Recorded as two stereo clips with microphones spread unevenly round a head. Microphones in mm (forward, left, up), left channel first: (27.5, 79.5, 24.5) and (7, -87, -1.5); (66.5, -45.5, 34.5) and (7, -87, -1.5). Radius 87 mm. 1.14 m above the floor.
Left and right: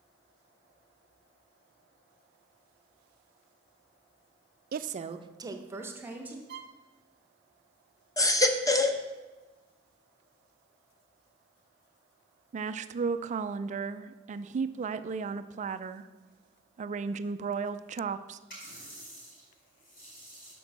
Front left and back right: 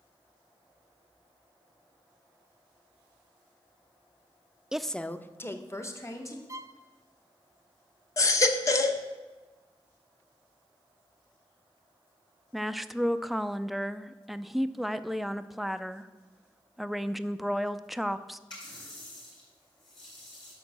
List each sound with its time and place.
4.7 s a woman speaking: 75° right, 0.6 m; by 6.4 s 15° right, 2 m
6.5 s a violin: 120° right, 0.8 m
8.2 s a baby crying: 20° left, 0.8 m
12.5 s a woman speaking: 80° right, 0.5 m
18.5 s a running tap: 45° left, 6 m